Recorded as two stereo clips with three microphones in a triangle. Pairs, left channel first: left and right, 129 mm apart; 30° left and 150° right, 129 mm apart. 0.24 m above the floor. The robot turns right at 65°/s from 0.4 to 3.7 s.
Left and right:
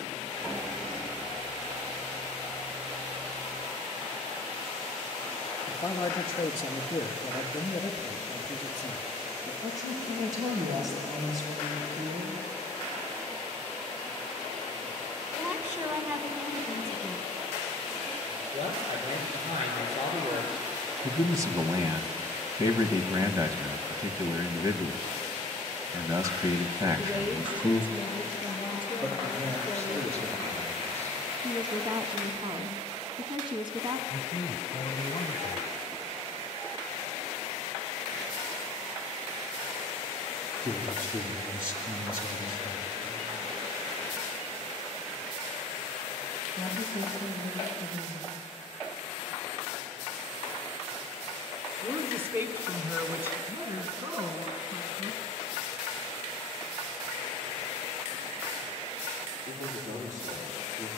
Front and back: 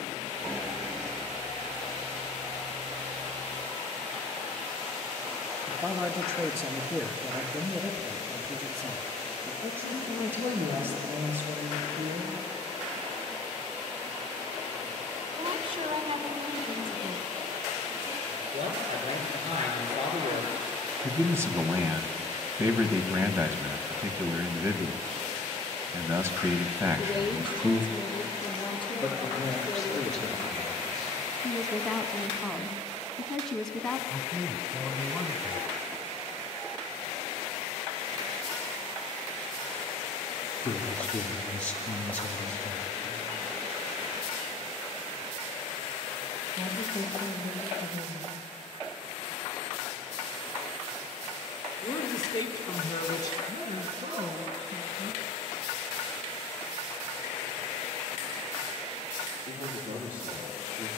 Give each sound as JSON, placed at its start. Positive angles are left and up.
{"t": 5.7, "sound": "a man speaking", "azimuth_deg": 125, "distance_m": 1.0}
{"t": 9.6, "sound": "a woman speaking", "azimuth_deg": -80, "distance_m": 5.0}
{"t": 15.4, "sound": "a woman speaking", "azimuth_deg": -155, "distance_m": 2.0}
{"t": 18.5, "sound": "a man speaking", "azimuth_deg": -120, "distance_m": 4.5}
{"t": 21.0, "sound": "a man speaking", "azimuth_deg": -105, "distance_m": 1.2}
{"t": 27.0, "sound": "a woman speaking", "azimuth_deg": -15, "distance_m": 3.0}
{"t": 29.0, "sound": "a man speaking", "azimuth_deg": -60, "distance_m": 5.5}
{"t": 31.4, "sound": "a woman speaking", "azimuth_deg": -55, "distance_m": 1.7}
{"t": 34.1, "sound": "a man speaking", "azimuth_deg": 110, "distance_m": 1.5}
{"t": 40.6, "sound": "a man speaking", "azimuth_deg": -50, "distance_m": 2.5}
{"t": 46.6, "sound": "a woman speaking", "azimuth_deg": -75, "distance_m": 7.0}
{"t": 51.8, "sound": "a woman speaking", "azimuth_deg": -20, "distance_m": 1.7}
{"t": 53.5, "sound": "a woman speaking", "azimuth_deg": -140, "distance_m": 3.0}
{"t": 59.5, "sound": "a man speaking", "azimuth_deg": -105, "distance_m": 6.0}